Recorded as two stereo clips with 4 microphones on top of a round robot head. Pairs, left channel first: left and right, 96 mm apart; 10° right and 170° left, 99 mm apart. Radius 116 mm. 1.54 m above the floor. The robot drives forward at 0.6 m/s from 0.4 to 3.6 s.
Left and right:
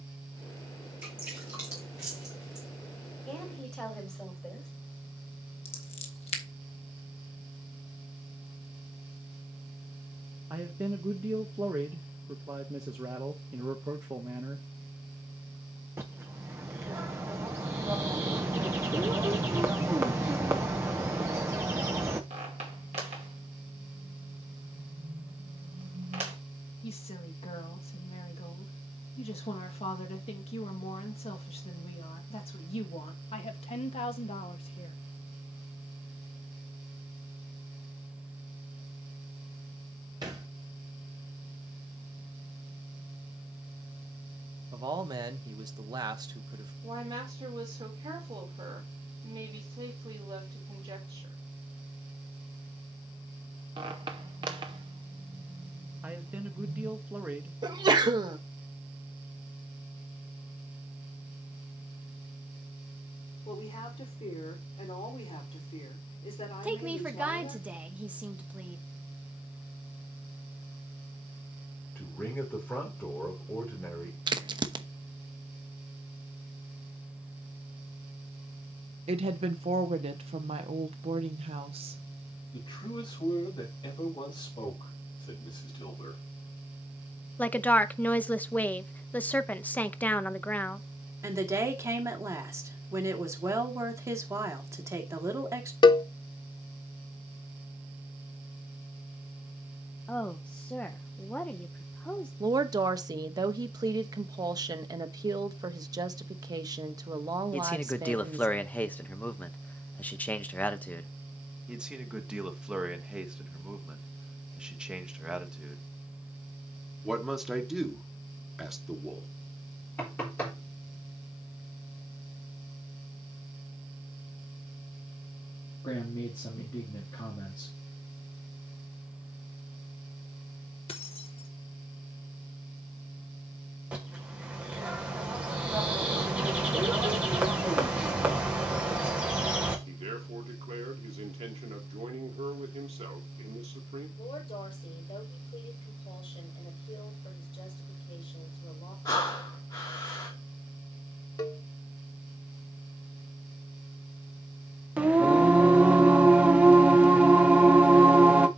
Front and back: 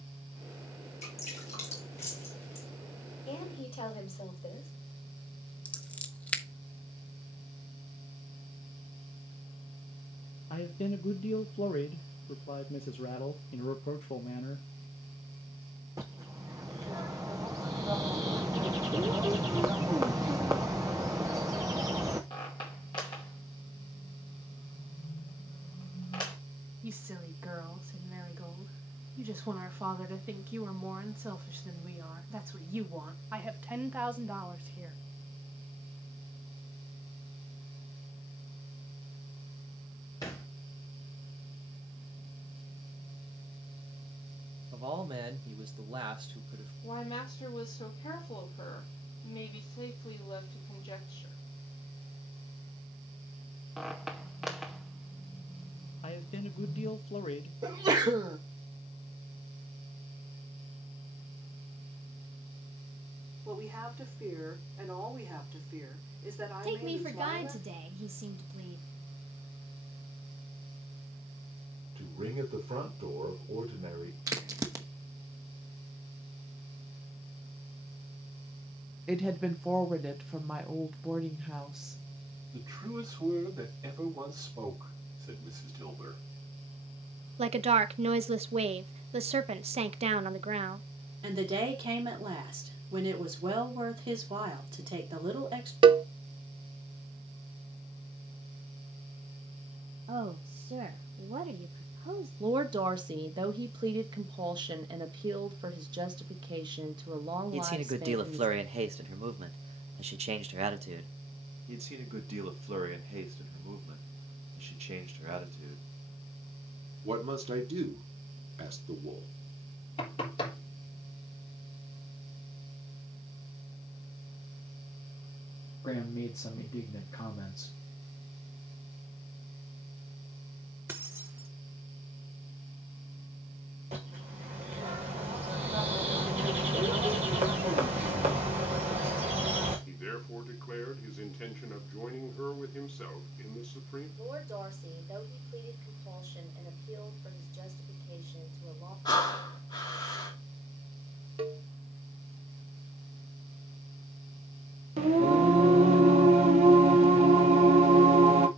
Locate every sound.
1.0 s dripping: 15° right, 2.5 m; by 2.7 s 25° right, 1.7 m
3.3 s a woman speaking: 5° left, 5 m
5.7 s scissors: 65° left, 1.3 m
10.5 s a man speaking: 25° right, 0.8 m
16.0 s a bird: 130° right, 0.6 m
22.3 s a squeak: 65° right, 2.0 m
26.8 s a woman speaking: 105° left, 1.8 m
33.3 s a woman speaking: 100° left, 0.9 m
40.2 s a thud: 55° right, 0.9 m
44.7 s a man speaking: 140° right, 1.0 m
46.8 s a woman speaking: 45° right, 3.5 m
53.8 s a squeak: 100° right, 0.5 m
56.0 s a man speaking: 15° right, 0.9 m
57.6 s a sneeze: 135° right, 1.1 m
63.5 s a woman speaking: 105° left, 4.5 m
66.6 s a woman speaking: 165° right, 1.3 m
72.0 s a man speaking: 165° left, 3 m
74.3 s a crack: 130° right, 0.9 m
79.1 s a woman speaking: 105° right, 0.8 m
82.5 s a man speaking: 120° left, 4 m
87.4 s a woman speaking: 165° left, 0.7 m
91.2 s a woman speaking: 150° right, 2 m
95.8 s a cowbell: 135° left, 0.5 m
100.1 s a woman speaking: 165° left, 0.7 m
102.4 s a woman speaking: 140° right, 1.0 m
107.5 s a man speaking: 165° left, 1.0 m
111.7 s a man speaking: 170° right, 1.6 m
117.0 s a man speaking: 175° right, 1.8 m
120.0 s knocking: 15° left, 4 m
125.8 s a man speaking: 35° left, 2.5 m
130.9 s keys jangling: 105° left, 1.0 m
133.9 s a bird: 160° right, 1.8 m
139.9 s a man speaking: 90° right, 2.5 m
144.2 s a woman speaking: 115° left, 5 m
149.1 s breathing: 35° left, 2.5 m
151.4 s a cowbell: 140° left, 0.9 m
155.0 s singing: 165° right, 0.9 m